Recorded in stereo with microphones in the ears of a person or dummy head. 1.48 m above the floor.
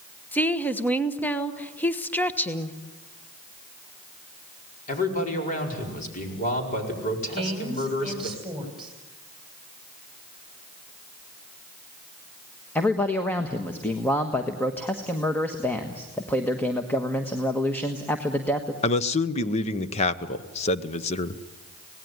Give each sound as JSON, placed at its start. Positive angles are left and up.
{"t": 0.3, "sound": "a woman speaking", "side_deg": 10, "distance_m": 1.2}
{"t": 4.9, "sound": "a man speaking", "side_deg": 45, "distance_m": 5.0}
{"t": 7.3, "sound": "a woman speaking", "side_deg": -5, "distance_m": 5.0}
{"t": 12.8, "sound": "a man speaking", "side_deg": 10, "distance_m": 1.3}
{"t": 18.8, "sound": "a man speaking", "side_deg": 35, "distance_m": 1.0}